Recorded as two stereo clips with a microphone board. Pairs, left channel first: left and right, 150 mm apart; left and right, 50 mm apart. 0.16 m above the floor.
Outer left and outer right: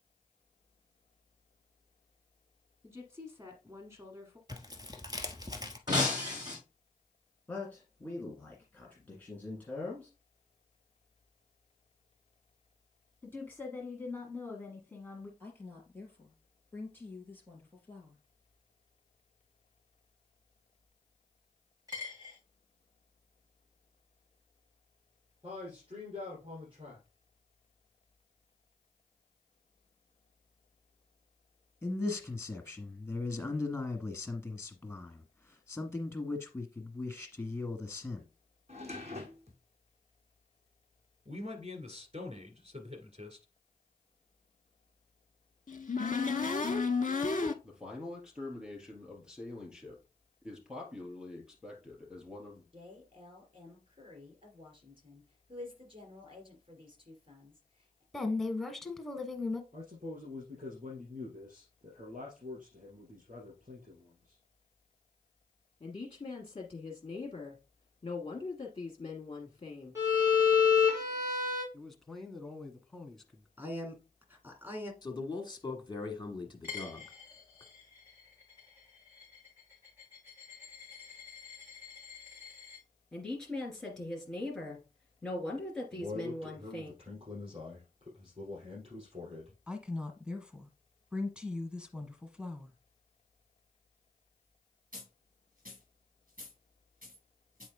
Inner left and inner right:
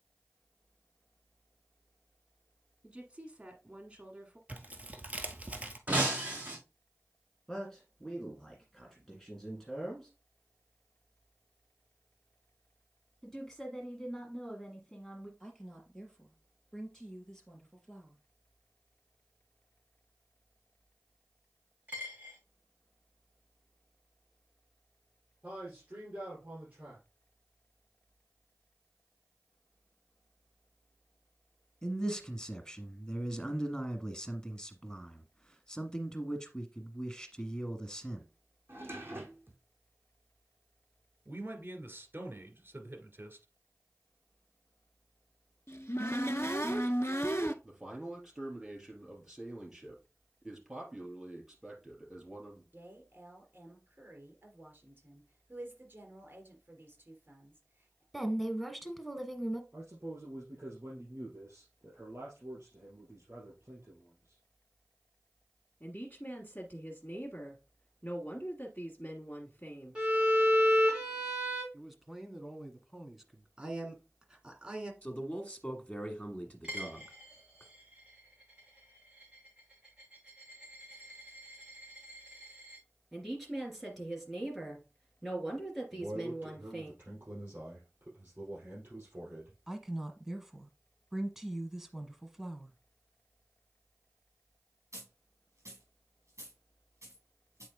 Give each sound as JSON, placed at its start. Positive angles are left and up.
{"t": 2.8, "sound": "a woman speaking", "side_deg": -20, "distance_m": 1.2}
{"t": 4.5, "sound": "tearing paper", "side_deg": -25, "distance_m": 1.1}
{"t": 5.9, "sound": "breaking glass", "side_deg": -30, "distance_m": 3.5}
{"t": 7.5, "sound": "a man speaking", "side_deg": 10, "distance_m": 1.7}
{"t": 13.2, "sound": "a woman speaking", "side_deg": 15, "distance_m": 1.4}
{"t": 15.4, "sound": "a woman speaking", "side_deg": 10, "distance_m": 3.0}
{"t": 21.9, "sound": "a dropped coin", "side_deg": -25, "distance_m": 3.0}
{"t": 25.4, "sound": "a man speaking", "side_deg": -35, "distance_m": 4.0}
{"t": 31.8, "sound": "a man speaking", "side_deg": 15, "distance_m": 1.4}
{"t": 38.7, "sound": "a drawer", "side_deg": -45, "distance_m": 2.0}
{"t": 41.2, "sound": "a man speaking", "side_deg": -45, "distance_m": 2.0}
{"t": 45.7, "sound": "a cupboard door", "side_deg": 60, "distance_m": 0.7}
{"t": 47.6, "sound": "a man speaking", "side_deg": -5, "distance_m": 3.0}
{"t": 52.7, "sound": "a woman speaking", "side_deg": -35, "distance_m": 3.0}
{"t": 58.1, "sound": "a woman speaking", "side_deg": 0, "distance_m": 1.0}
{"t": 59.7, "sound": "a man speaking", "side_deg": -65, "distance_m": 4.5}
{"t": 65.8, "sound": "a woman speaking", "side_deg": 40, "distance_m": 1.4}
{"t": 70.0, "sound": "a violin", "side_deg": -20, "distance_m": 4.5}
{"t": 71.7, "sound": "a man speaking", "side_deg": 0, "distance_m": 1.2}
{"t": 73.6, "sound": "a man speaking", "side_deg": -15, "distance_m": 1.9}
{"t": 75.0, "sound": "a man speaking", "side_deg": 30, "distance_m": 1.5}
{"t": 76.6, "sound": "a dropped coin", "side_deg": -15, "distance_m": 2.5}
{"t": 83.1, "sound": "a woman speaking", "side_deg": 5, "distance_m": 2.5}
{"t": 85.9, "sound": "a man speaking", "side_deg": -40, "distance_m": 4.0}
{"t": 89.7, "sound": "a woman speaking", "side_deg": -5, "distance_m": 1.2}
{"t": 94.9, "sound": "a dropped coin", "side_deg": -65, "distance_m": 3.5}